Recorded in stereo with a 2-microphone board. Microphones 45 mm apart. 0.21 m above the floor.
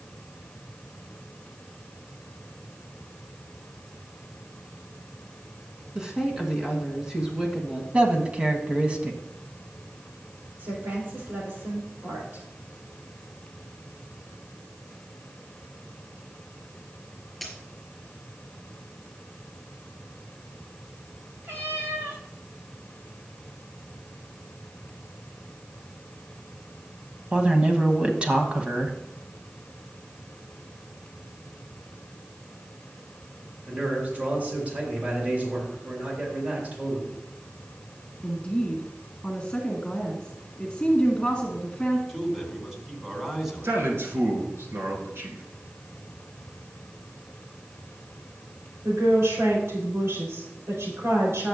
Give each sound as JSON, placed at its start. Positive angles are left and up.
{"t": 6.0, "sound": "a woman speaking", "side_deg": -15, "distance_m": 1.9}
{"t": 7.9, "sound": "a man speaking", "side_deg": -25, "distance_m": 1.3}
{"t": 10.6, "sound": "a woman speaking", "side_deg": -50, "distance_m": 5.0}
{"t": 17.4, "sound": "a dropped coin", "side_deg": 0, "distance_m": 3.5}
{"t": 21.4, "sound": "a cat meowing", "side_deg": -60, "distance_m": 1.8}
{"t": 27.3, "sound": "a woman speaking", "side_deg": -25, "distance_m": 1.2}
{"t": 33.7, "sound": "a man speaking", "side_deg": -35, "distance_m": 3.5}
{"t": 38.2, "sound": "a woman speaking", "side_deg": 20, "distance_m": 1.8}
{"t": 42.1, "sound": "a man speaking", "side_deg": -5, "distance_m": 2.0}
{"t": 43.6, "sound": "a man speaking", "side_deg": -60, "distance_m": 2.5}
{"t": 48.8, "sound": "a woman speaking", "side_deg": -75, "distance_m": 5.0}